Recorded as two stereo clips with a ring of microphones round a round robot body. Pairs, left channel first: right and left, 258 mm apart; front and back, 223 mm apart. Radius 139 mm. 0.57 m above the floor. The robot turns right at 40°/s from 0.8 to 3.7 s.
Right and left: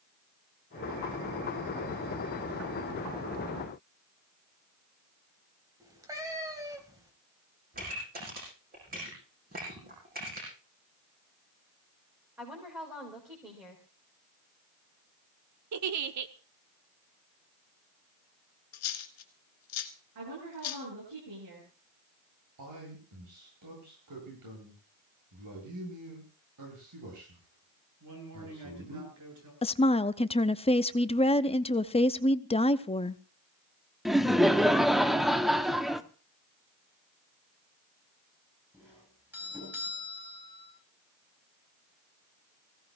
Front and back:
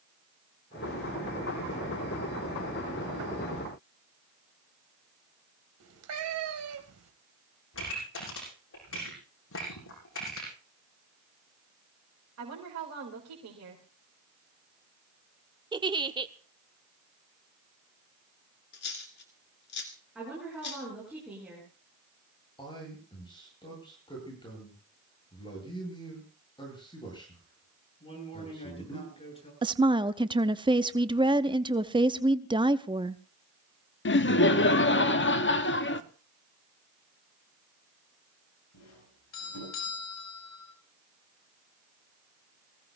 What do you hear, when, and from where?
5.8 s a cat meowing: 170° left, 2 m
7.7 s a pop: 30° left, 8 m
12.4 s a woman speaking: 170° left, 4 m
15.7 s a giggle: 110° left, 1.0 m
18.7 s a dropped coin: 55° right, 1.6 m
20.1 s a woman speaking: 95° left, 10 m
22.6 s a man speaking: 70° left, 10 m
28.0 s a man speaking: 65° left, 9 m
29.6 s a woman speaking: 135° right, 0.6 m
34.0 s laughter: straight ahead, 0.9 m
38.7 s a doorbell: 5° left, 9.5 m